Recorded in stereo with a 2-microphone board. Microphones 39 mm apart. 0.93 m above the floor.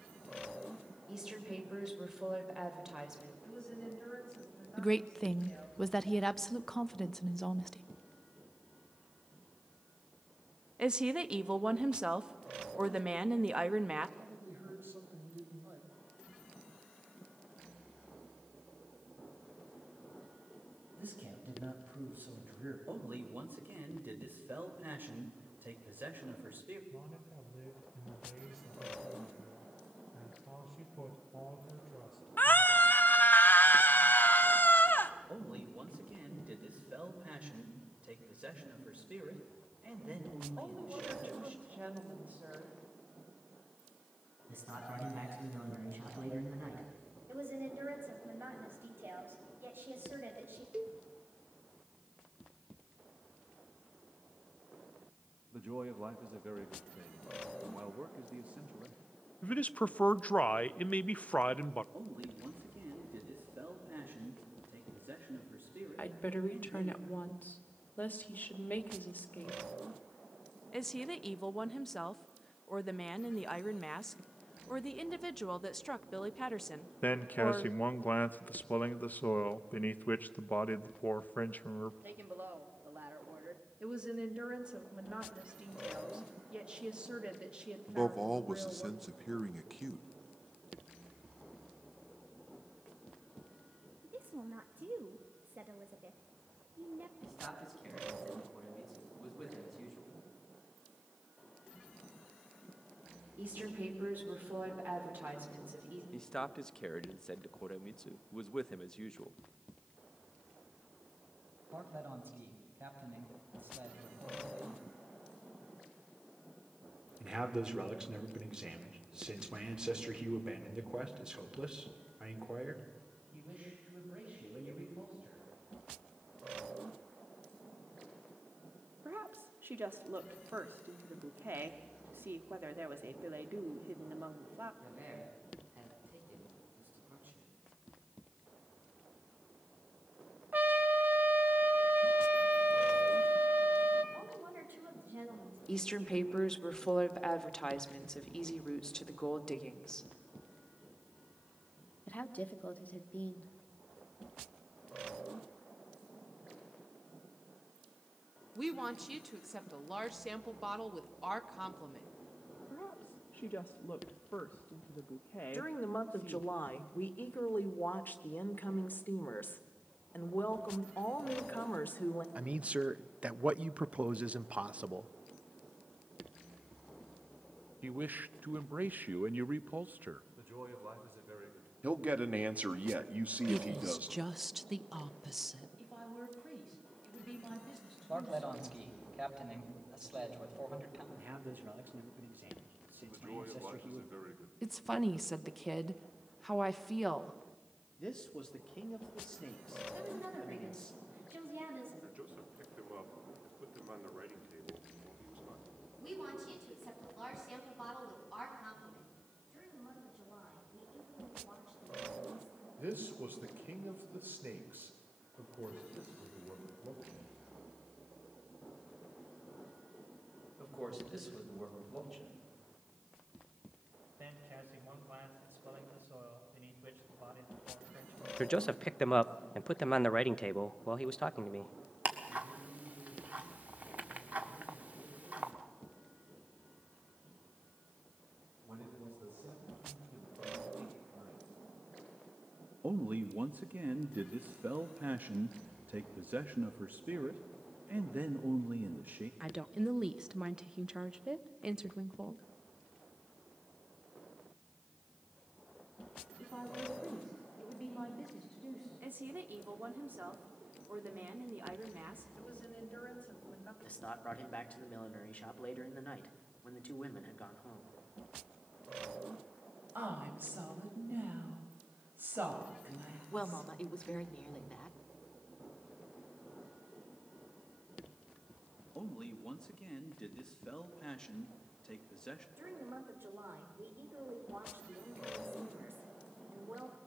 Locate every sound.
1.1 s a woman speaking: 10° right (ahead or behind), 4 m
3.4 s a woman speaking: 20° left (ahead or behind), 7.5 m
4.8 s a woman speaking: 10° left (ahead or behind), 0.6 m
10.8 s a woman speaking: 25° right (ahead or behind), 0.9 m
14.2 s a man speaking: 85° right, 4 m
21.0 s a man speaking: 55° right (ahead or behind), 5.5 m
22.9 s a man speaking: 60° right (ahead or behind), 3.5 m
26.9 s a man speaking: centre (ahead or behind), 3.5 m
32.4 s a scream: 55° left (ahead or behind), 1.0 m
35.3 s a man speaking: 35° right (ahead or behind), 3.5 m
40.6 s a woman speaking: 45° right (ahead or behind), 4.5 m
44.5 s a man speaking: 75° right (ahead or behind), 8.5 m
47.3 s a woman speaking: 75° right (ahead or behind), 5.5 m
50.7 s a cowbell: 35° right (ahead or behind), 1.1 m
55.5 s a man speaking: 40° right (ahead or behind), 1.0 m
59.4 s a man speaking: 35° left (ahead or behind), 0.5 m
61.9 s a man speaking: 70° right (ahead or behind), 2.5 m
66.0 s a woman speaking: 50° left (ahead or behind), 1.6 m
70.7 s a woman speaking: 10° left (ahead or behind), 0.6 m
77.0 s a man speaking: 50° left (ahead or behind), 0.6 m
82.0 s a woman speaking: 65° right (ahead or behind), 2 m
83.8 s a woman speaking: 25° right (ahead or behind), 1.9 m
87.9 s a man speaking: 5° right (ahead or behind), 0.8 m
94.0 s a woman speaking: 60° right (ahead or behind), 1.0 m
97.2 s a man speaking: centre (ahead or behind), 6.5 m
103.4 s a woman speaking: 60° right (ahead or behind), 3.5 m
106.1 s a man speaking: 15° left (ahead or behind), 0.7 m
111.7 s a man speaking: 70° right (ahead or behind), 4.5 m
117.2 s a man speaking: 20° right (ahead or behind), 3 m
123.3 s a man speaking: 35° right (ahead or behind), 4.5 m
129.1 s a woman speaking: 80° right, 1.6 m
134.8 s a man speaking: 55° right (ahead or behind), 6.5 m
140.5 s a trumpet: 50° right (ahead or behind), 1.4 m
144.1 s a woman speaking: 60° right (ahead or behind), 5.5 m
145.7 s a woman speaking: 15° left (ahead or behind), 1.4 m
152.1 s a woman speaking: 40° left (ahead or behind), 1.1 m
158.6 s a woman speaking: 5° right (ahead or behind), 1.2 m
162.7 s a woman speaking: 50° left (ahead or behind), 0.8 m
165.5 s a woman speaking: 55° left (ahead or behind), 1.3 m
172.3 s a man speaking: 40° right (ahead or behind), 0.6 m
177.8 s a man speaking: 55° right (ahead or behind), 0.5 m
180.3 s a man speaking: 80° right, 3.5 m
181.8 s a man speaking: 40° right (ahead or behind), 1.1 m
183.5 s a woman speaking: 10° right (ahead or behind), 0.7 m
185.8 s a woman speaking: 5° left (ahead or behind), 5 m
188.1 s a man speaking: 25° right (ahead or behind), 3.5 m
191.1 s a man speaking: 60° right (ahead or behind), 2 m
193.1 s a man speaking: 45° right (ahead or behind), 2.5 m
194.6 s a woman speaking: centre (ahead or behind), 0.9 m
198.0 s a man speaking: 20° left (ahead or behind), 1.3 m
199.9 s a woman speaking: 80° right, 7 m
202.0 s a man speaking: 45° right (ahead or behind), 3 m
206.0 s a woman speaking: 5° right (ahead or behind), 8.5 m
209.5 s a woman speaking: 10° right (ahead or behind), 9 m
212.8 s a man speaking: 65° right (ahead or behind), 3.5 m
215.4 s a man speaking: 70° right (ahead or behind), 3.5 m
220.6 s a man speaking: 5° right (ahead or behind), 6 m
224.2 s a man speaking: 65° right (ahead or behind), 4.5 m
228.4 s a man speaking: 20° left (ahead or behind), 0.6 m
232.1 s ticking: 45° right (ahead or behind), 1.5 m
238.6 s a man speaking: 65° right (ahead or behind), 5.5 m
242.8 s a man speaking: 55° right (ahead or behind), 0.9 m
249.4 s a woman speaking: 20° right (ahead or behind), 0.9 m
256.4 s a woman speaking: 5° left (ahead or behind), 2.5 m
259.0 s a woman speaking: 65° right (ahead or behind), 1.8 m
262.4 s a woman speaking: 40° left (ahead or behind), 3 m
263.8 s a man speaking: 35° left (ahead or behind), 1.9 m
269.9 s a woman speaking: 60° right (ahead or behind), 4.5 m
273.3 s a woman speaking: 25° left (ahead or behind), 1.2 m
278.9 s a man speaking: 20° left (ahead or behind), 1.6 m
282.6 s a woman speaking: 80° right, 3 m